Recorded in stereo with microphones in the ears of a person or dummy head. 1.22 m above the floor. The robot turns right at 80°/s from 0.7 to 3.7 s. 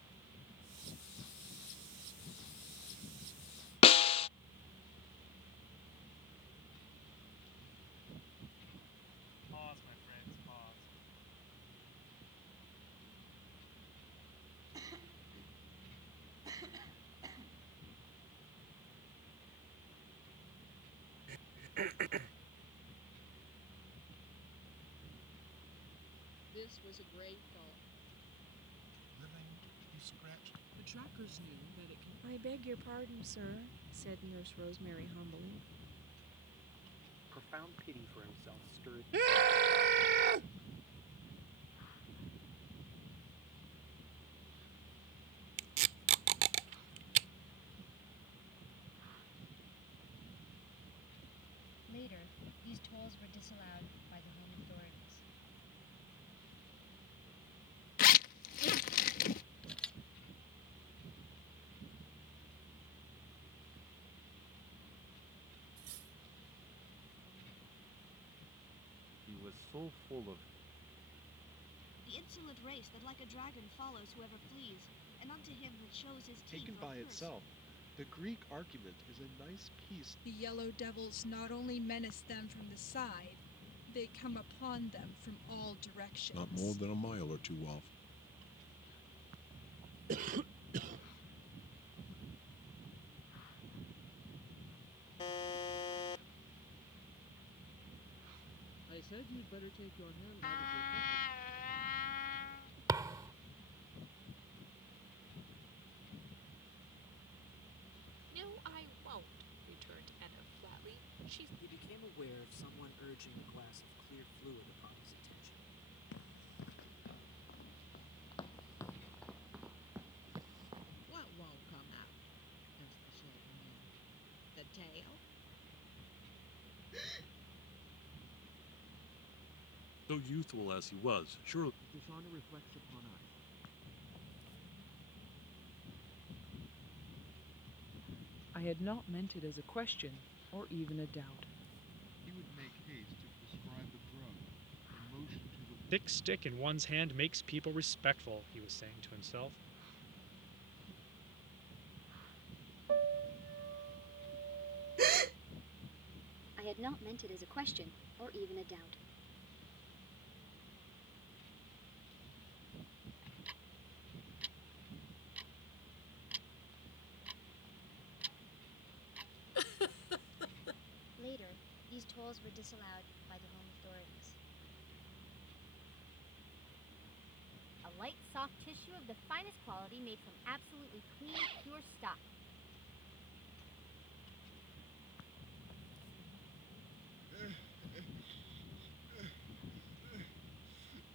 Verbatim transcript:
This was a great thought. Living, you scratched. The trackers knew that it can... I beg your pardon, sir, said Nurse Rosemary humbly. Profound pity for himself stirred... Later, these tolls were disallowed by the home authorities. He was so full of... The insolent race that like a dragon follows whoever flees, and unto him that shows his teeth taken by first. Itself. The Greek argument is a nice piece. The yellow devils not only menace them from the side, they come upon them from all directions. Not more than a mile or two off. I said you'd better take your hand out of your pocket. He became aware of someone urging a glass of clear fluid upon his attention. What won't come out? Asked the shaggy man. The tail? So youthful as he was, surely... Dishonor reflects upon us. I had not meant it as a question, or even a doubt. He would make haste to prescribe the drug, and motion to the... Thick stick in one's hand makes people respectful, he was saying to himself. I had not meant it as a question, or even a doubt. These tolls were disallowed by the home authorities. A light, soft tissue of the finest quality made from absolutely clean, pure stock.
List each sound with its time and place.
3.8 s a snare drum: 30° left (ahead or behind)
9.5 s a man speaking: 35° left (ahead or behind)
14.7 s a cough: 20° right (ahead or behind)
21.3 s throat clearing: 50° right (ahead or behind)
26.5 s a woman speaking: 30° left (ahead or behind)
29.1 s a man speaking: 75° right (ahead or behind)
30.8 s a woman speaking: 75° right (ahead or behind)
32.2 s a woman speaking: 55° right (ahead or behind)
37.3 s a man speaking: 15° right (ahead or behind)
39.1 s a scream: 60° right (ahead or behind)
45.6 s tape being pulled: 35° right (ahead or behind)
51.9 s a woman speaking: 50° left (ahead or behind)
58.0 s a zipper: 45° left (ahead or behind)
59.6 s a camera shutter: centre (ahead or behind)
65.8 s cutlery clinking: 85° right
69.3 s a man speaking: 15° right (ahead or behind)
72.1 s a woman speaking: 30° left (ahead or behind)
76.5 s a man speaking: 5° right (ahead or behind)
80.2 s a woman speaking: 50° left (ahead or behind)
86.3 s a man speaking: 30° left (ahead or behind)
90.1 s a cough: 45° right (ahead or behind)
95.2 s a buzzer: 20° left (ahead or behind)
98.9 s a woman speaking: 25° left (ahead or behind)
100.4 s a trumpet: 50° left (ahead or behind)
102.9 s a thud: 20° right (ahead or behind)
108.3 s a woman speaking: 75° right (ahead or behind)
111.6 s a man speaking: 65° left (ahead or behind)
116.1 s running footsteps: 65° left (ahead or behind); by 120.9 s 30° right (ahead or behind)
121.1 s a woman speaking: 30° left (ahead or behind)
126.9 s a gasp: 5° right (ahead or behind)
130.1 s a man speaking: 75° left (ahead or behind)
131.8 s a man speaking: 10° right (ahead or behind)
138.5 s a woman speaking: 10° left (ahead or behind)
142.3 s a man speaking: 10° right (ahead or behind)
145.9 s a man speaking: 40° right (ahead or behind)
152.9 s a piano: 70° right (ahead or behind)
155.0 s a gasp: 45° right (ahead or behind)
156.6 s a woman speaking: 15° right (ahead or behind)
163.2 s ticking: 10° right (ahead or behind)
169.6 s a giggle: 85° left
171.2 s a woman speaking: 25° left (ahead or behind)
177.8 s a woman speaking: 10° right (ahead or behind)
181.3 s a zipper: 30° right (ahead or behind)
187.3 s crying: 40° right (ahead or behind)